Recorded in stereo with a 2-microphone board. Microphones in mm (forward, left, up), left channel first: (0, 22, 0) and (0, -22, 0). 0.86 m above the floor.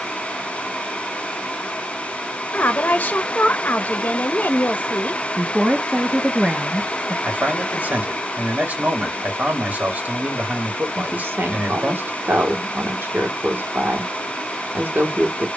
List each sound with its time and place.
2.5 s a woman speaking: 35° left (ahead or behind), 1.1 m
5.4 s a woman speaking: 25° right (ahead or behind), 0.9 m
7.2 s a man speaking: 35° right (ahead or behind), 2.5 m
10.9 s a woman speaking: 50° right (ahead or behind), 2 m